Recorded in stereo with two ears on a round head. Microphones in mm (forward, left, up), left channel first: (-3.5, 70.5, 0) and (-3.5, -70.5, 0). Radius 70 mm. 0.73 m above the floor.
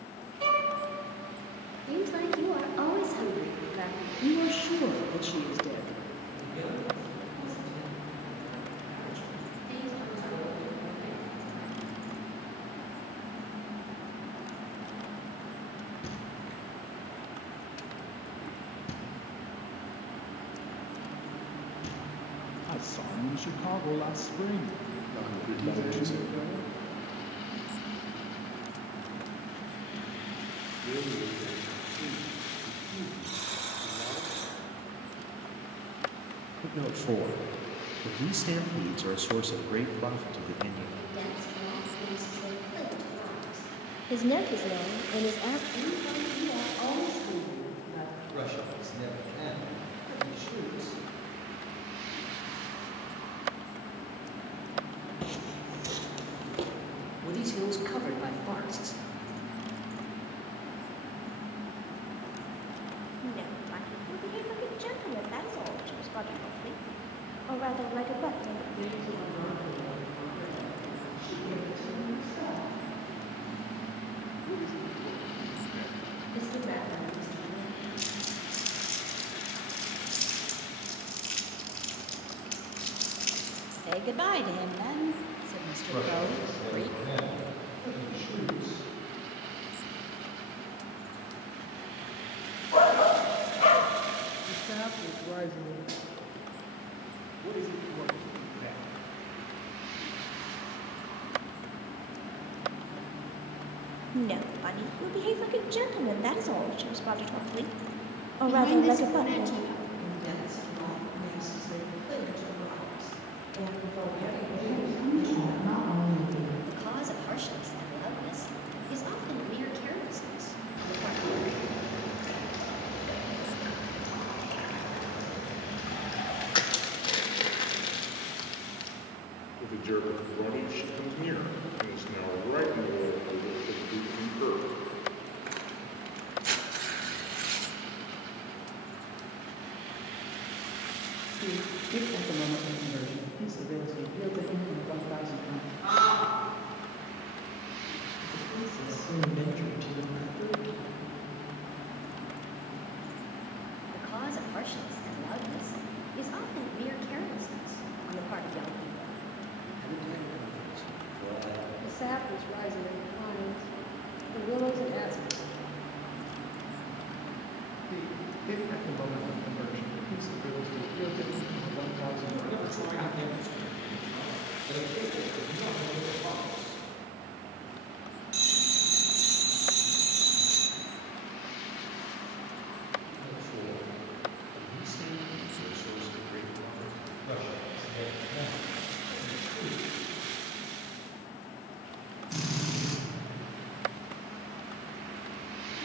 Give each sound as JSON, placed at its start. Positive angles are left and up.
{"t": 0.4, "sound": "a violin", "side_deg": -35, "distance_m": 1.6}
{"t": 1.9, "sound": "a woman speaking", "side_deg": -65, "distance_m": 1.3}
{"t": 4.2, "sound": "a woman speaking", "side_deg": 40, "distance_m": 0.9}
{"t": 6.3, "sound": "a man speaking", "side_deg": -45, "distance_m": 2.5}
{"t": 9.7, "sound": "a woman speaking", "side_deg": -55, "distance_m": 4.0}
{"t": 16.0, "sound": "knocking", "side_deg": 40, "distance_m": 0.8}
{"t": 22.7, "sound": "a man speaking", "side_deg": 40, "distance_m": 0.6}
{"t": 25.1, "sound": "a man speaking", "side_deg": -30, "distance_m": 1.0}
{"t": 30.8, "sound": "a man speaking", "side_deg": -15, "distance_m": 1.3}
{"t": 33.2, "sound": "a buzzer", "side_deg": -50, "distance_m": 2.5}
{"t": 36.6, "sound": "a man speaking", "side_deg": -40, "distance_m": 0.8}
{"t": 41.0, "sound": "a woman speaking", "side_deg": 30, "distance_m": 3.0}
{"t": 44.1, "sound": "a woman speaking", "side_deg": 25, "distance_m": 0.5}
{"t": 45.7, "sound": "a woman speaking", "side_deg": 40, "distance_m": 1.9}
{"t": 48.3, "sound": "a man speaking", "side_deg": -70, "distance_m": 2.0}
{"t": 55.2, "sound": "footsteps", "side_deg": 5, "distance_m": 0.8}
{"t": 57.2, "sound": "a man speaking", "side_deg": -5, "distance_m": 1.3}
{"t": 63.2, "sound": "a woman speaking", "side_deg": 10, "distance_m": 0.8}
{"t": 68.7, "sound": "a woman speaking", "side_deg": 30, "distance_m": 1.9}
{"t": 71.2, "sound": "a woman speaking", "side_deg": -75, "distance_m": 4.0}
{"t": 74.4, "sound": "a man speaking", "side_deg": 60, "distance_m": 1.2}
{"t": 76.3, "sound": "a woman speaking", "side_deg": 55, "distance_m": 1.4}
{"t": 78.0, "sound": "crumpling", "side_deg": 10, "distance_m": 1.0}
{"t": 83.7, "sound": "a woman speaking", "side_deg": -35, "distance_m": 0.6}
{"t": 85.9, "sound": "a man speaking", "side_deg": -10, "distance_m": 3.5}
{"t": 92.7, "sound": "a shout", "side_deg": 40, "distance_m": 0.6}
{"t": 94.5, "sound": "a woman speaking", "side_deg": 5, "distance_m": 0.7}
{"t": 95.9, "sound": "a snare drum", "side_deg": -65, "distance_m": 1.3}
{"t": 97.4, "sound": "a man speaking", "side_deg": -35, "distance_m": 1.4}
{"t": 104.1, "sound": "a woman speaking", "side_deg": -40, "distance_m": 0.7}
{"t": 108.5, "sound": "a woman speaking", "side_deg": 50, "distance_m": 1.1}
{"t": 110.0, "sound": "a woman speaking", "side_deg": -30, "distance_m": 2.5}
{"t": 114.6, "sound": "a woman speaking", "side_deg": -75, "distance_m": 2.0}
{"t": 116.7, "sound": "a woman speaking", "side_deg": -50, "distance_m": 1.3}
{"t": 120.8, "sound": "a bird", "side_deg": 65, "distance_m": 2.0}
{"t": 126.5, "sound": "crushing", "side_deg": 35, "distance_m": 0.7}
{"t": 129.6, "sound": "a man speaking", "side_deg": 65, "distance_m": 1.1}
{"t": 135.4, "sound": "tearing paper", "side_deg": -65, "distance_m": 0.9}
{"t": 141.4, "sound": "a man speaking", "side_deg": 0, "distance_m": 1.0}
{"t": 145.8, "sound": "a scream", "side_deg": -65, "distance_m": 4.5}
{"t": 148.2, "sound": "a woman speaking", "side_deg": 50, "distance_m": 2.0}
{"t": 153.9, "sound": "a woman speaking", "side_deg": 15, "distance_m": 1.0}
{"t": 159.8, "sound": "a man speaking", "side_deg": -65, "distance_m": 1.0}
{"t": 161.8, "sound": "a woman speaking", "side_deg": 30, "distance_m": 0.9}
{"t": 165.3, "sound": "scissors", "side_deg": 0, "distance_m": 0.5}
{"t": 167.9, "sound": "a man speaking", "side_deg": 10, "distance_m": 1.5}
{"t": 172.2, "sound": "a man speaking", "side_deg": -45, "distance_m": 2.5}
{"t": 178.3, "sound": "a bell", "side_deg": -50, "distance_m": 0.9}
{"t": 183.1, "sound": "a man speaking", "side_deg": -75, "distance_m": 2.5}
{"t": 187.2, "sound": "a man speaking", "side_deg": 55, "distance_m": 3.0}
{"t": 192.3, "sound": "a drill", "side_deg": 0, "distance_m": 3.0}